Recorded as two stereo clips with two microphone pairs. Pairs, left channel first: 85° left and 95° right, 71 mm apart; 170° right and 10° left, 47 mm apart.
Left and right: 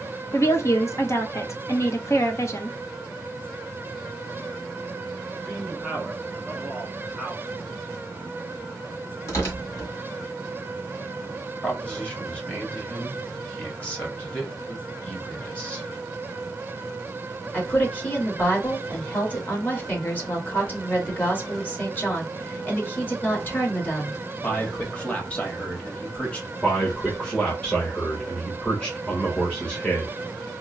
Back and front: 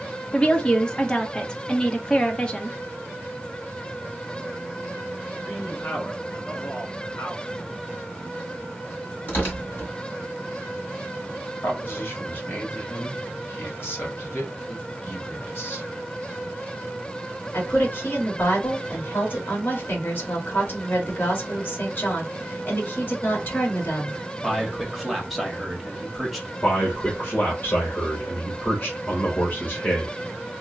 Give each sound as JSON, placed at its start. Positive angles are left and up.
{"t": 0.3, "sound": "a woman speaking", "azimuth_deg": 120, "distance_m": 0.8}
{"t": 5.4, "sound": "a man speaking", "azimuth_deg": 170, "distance_m": 1.6}
{"t": 9.3, "sound": "tearing paper", "azimuth_deg": 135, "distance_m": 2.0}
{"t": 11.6, "sound": "a man speaking", "azimuth_deg": 150, "distance_m": 1.8}
{"t": 17.5, "sound": "a woman speaking", "azimuth_deg": 145, "distance_m": 1.8}
{"t": 24.4, "sound": "a man speaking", "azimuth_deg": 100, "distance_m": 1.1}
{"t": 26.6, "sound": "a man speaking", "azimuth_deg": 155, "distance_m": 1.4}